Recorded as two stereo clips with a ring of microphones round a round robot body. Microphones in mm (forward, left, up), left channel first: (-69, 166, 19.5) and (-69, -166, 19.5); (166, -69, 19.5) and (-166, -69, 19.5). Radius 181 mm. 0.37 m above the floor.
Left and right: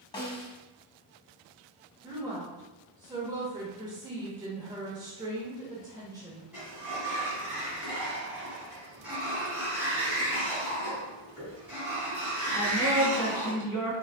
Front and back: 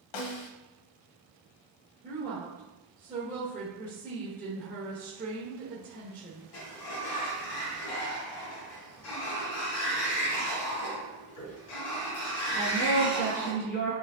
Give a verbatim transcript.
Throughout, Sir Wilfrid perceived in her a strained attention. And her objection to your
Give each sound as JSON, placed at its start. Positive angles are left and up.
{"t": 0.1, "sound": "a snare drum", "azimuth_deg": 10, "distance_m": 0.6}
{"t": 2.0, "sound": "a woman speaking", "azimuth_deg": -150, "distance_m": 1.1}
{"t": 6.5, "sound": "a sliding door", "azimuth_deg": -5, "distance_m": 1.3}
{"t": 12.5, "sound": "a woman speaking", "azimuth_deg": 50, "distance_m": 2.0}